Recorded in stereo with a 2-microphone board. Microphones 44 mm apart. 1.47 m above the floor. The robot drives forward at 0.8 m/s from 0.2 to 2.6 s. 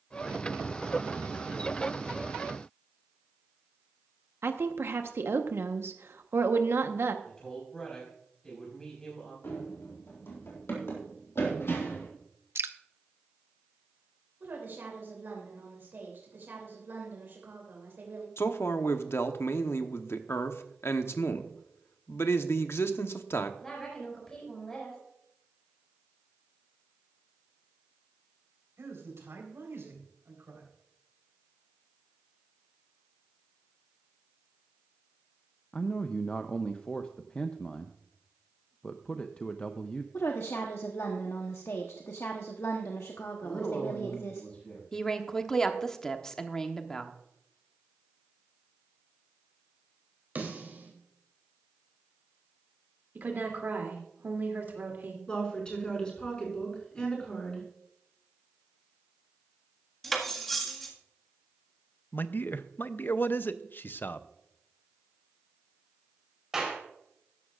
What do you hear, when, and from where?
4.4 s a woman speaking: 65° right (ahead or behind), 1.1 m
7.2 s a man speaking: 15° left (ahead or behind), 4.5 m
9.4 s running footsteps: 60° left (ahead or behind), 4 m; by 12.1 s 65° left (ahead or behind), 3 m
12.6 s dripping: 70° right (ahead or behind), 0.6 m
14.4 s a woman speaking: 55° right (ahead or behind), 3 m
18.4 s a man speaking: 70° left (ahead or behind), 1.0 m
23.6 s a woman speaking: 10° left (ahead or behind), 5.5 m
28.8 s a man speaking: 75° right (ahead or behind), 4 m
35.7 s a man speaking: 25° left (ahead or behind), 0.6 m
40.1 s a woman speaking: 85° left, 1.1 m
43.4 s a woman speaking: 35° left (ahead or behind), 6.5 m
44.9 s a woman speaking: 15° left (ahead or behind), 1.0 m
50.4 s a snare drum: 40° right (ahead or behind), 3 m
53.1 s a woman speaking: 45° right (ahead or behind), 2.5 m
55.3 s a woman speaking: 20° left (ahead or behind), 6 m
60.0 s cutlery clinking: 5° left (ahead or behind), 1.7 m
62.1 s a man speaking: 50° left (ahead or behind), 0.6 m
66.5 s a clap: 10° right (ahead or behind), 4 m